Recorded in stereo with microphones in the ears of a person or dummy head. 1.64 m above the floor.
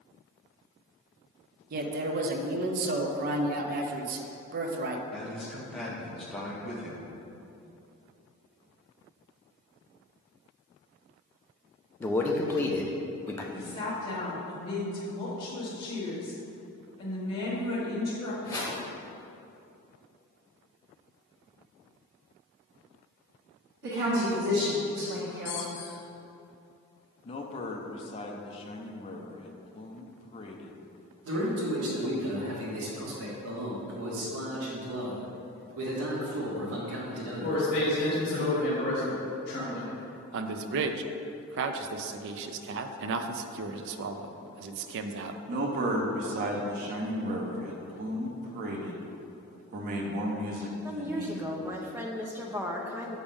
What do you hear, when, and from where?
1.7 s a man speaking: 50° right (ahead or behind), 0.7 m
5.1 s a man speaking: 10° left (ahead or behind), 1.5 m
12.0 s a man speaking: 15° left (ahead or behind), 0.6 m
13.5 s a woman speaking: 30° left (ahead or behind), 1.7 m
18.4 s a whoosh: 25° left (ahead or behind), 0.8 m
23.8 s a woman speaking: 60° right (ahead or behind), 1.3 m
25.4 s a squeak: 60° left (ahead or behind), 1.0 m
27.2 s a man speaking: 35° left (ahead or behind), 0.8 m
31.2 s a man speaking: 75° right (ahead or behind), 1.6 m
37.4 s a man speaking: 50° left (ahead or behind), 2.5 m
40.3 s a man speaking: 65° right (ahead or behind), 0.5 m
45.5 s a man speaking: 45° right (ahead or behind), 0.7 m
50.8 s a woman speaking: 10° right (ahead or behind), 0.5 m